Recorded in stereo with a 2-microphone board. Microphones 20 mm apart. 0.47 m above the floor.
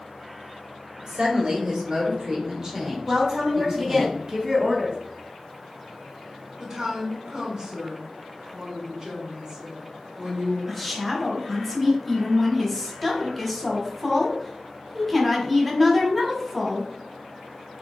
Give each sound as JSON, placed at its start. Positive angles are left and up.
{"t": 1.0, "sound": "a woman speaking", "side_deg": -50, "distance_m": 1.4}
{"t": 3.1, "sound": "a woman speaking", "side_deg": -30, "distance_m": 1.9}
{"t": 6.6, "sound": "a woman speaking", "side_deg": -35, "distance_m": 1.5}
{"t": 10.7, "sound": "a woman speaking", "side_deg": -5, "distance_m": 1.0}